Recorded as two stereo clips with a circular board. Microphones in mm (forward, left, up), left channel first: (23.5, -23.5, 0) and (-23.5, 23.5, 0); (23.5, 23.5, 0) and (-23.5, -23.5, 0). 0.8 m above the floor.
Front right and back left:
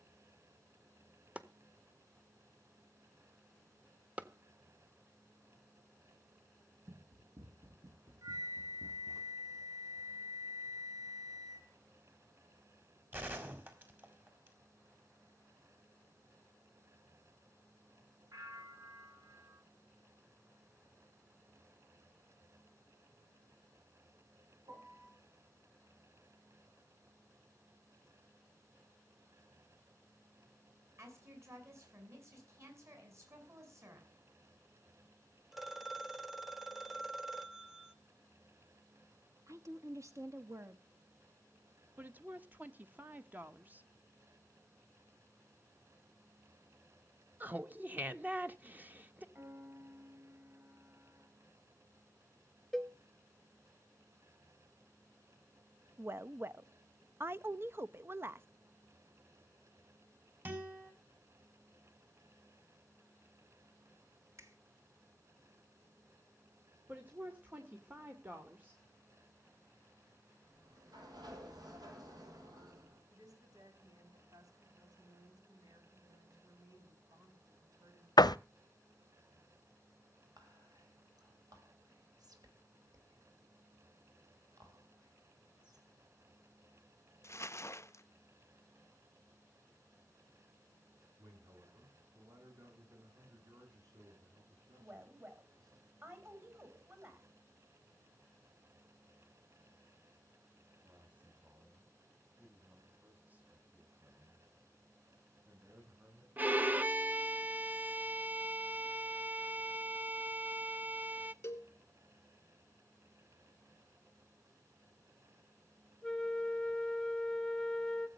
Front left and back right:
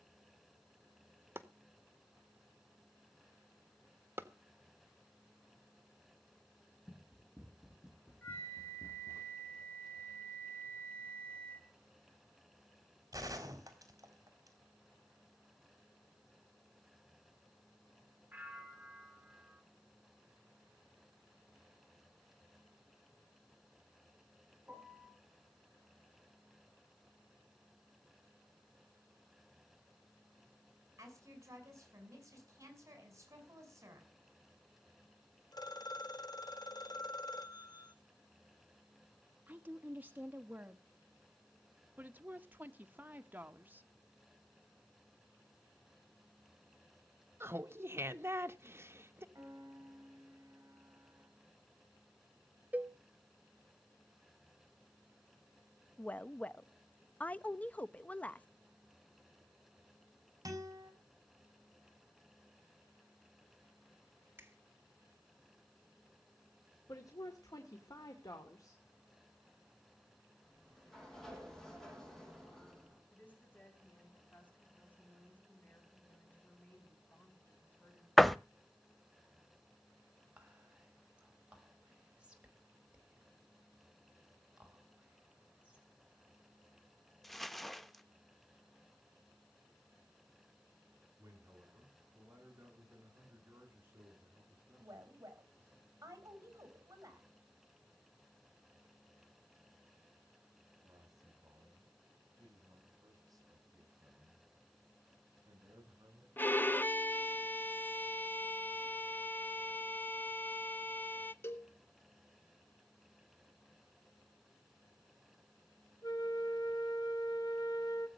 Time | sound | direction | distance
1.4 | chopping | 165° right | 1.3 m
6.9 | running footsteps | 125° left | 3.5 m
8.2 | a flute | 110° left | 4.5 m
13.1 | a gunshot | 165° right | 3.5 m
18.3 | a bell | 155° left | 3 m
24.7 | a piano | 150° left | 8 m
31.0 | a woman speaking | straight behind | 6 m
35.5 | a phone ringing | 50° left | 1.6 m
39.5 | a woman speaking | 165° left | 1.2 m
42.0 | a woman speaking | straight behind | 1.0 m
47.4 | laughter | 170° right | 1.2 m
49.4 | a piano | 175° right | 6.5 m
52.7 | a cowbell | 125° right | 0.6 m
56.0 | a woman speaking | 100° left | 0.5 m
60.5 | a guitar | 165° right | 4.5 m
64.4 | a finger snap | 170° left | 1.8 m
66.9 | a woman speaking | 70° left | 2 m
70.5 | a sliding door | 130° left | 6 m
73.1 | a woman speaking | 110° left | 7 m
78.2 | a door slam | 45° right | 0.6 m
80.4 | whispering | 150° left | 5 m
87.2 | crumpling | 40° right | 0.5 m
91.2 | a man speaking | 165° left | 8.5 m
94.8 | a woman speaking | 175° right | 6 m
100.8 | a man speaking | 160° right | 9.5 m
106.4 | a violin | 85° left | 0.6 m
111.4 | a cowbell | straight ahead | 2 m
116.0 | a flute | 35° left | 1.7 m